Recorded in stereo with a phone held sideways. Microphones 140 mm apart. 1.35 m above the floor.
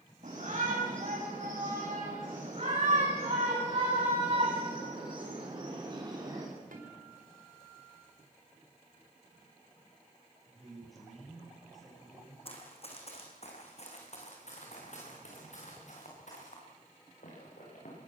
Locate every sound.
0.2 s a shout: 55° right (ahead or behind), 8 m; by 6.5 s 30° right (ahead or behind), 3 m
6.7 s a guitar: 85° right, 5.5 m
10.5 s a man speaking: centre (ahead or behind), 9.5 m
12.4 s running footsteps: 45° left (ahead or behind), 4.5 m; by 18.1 s 65° left (ahead or behind), 10.5 m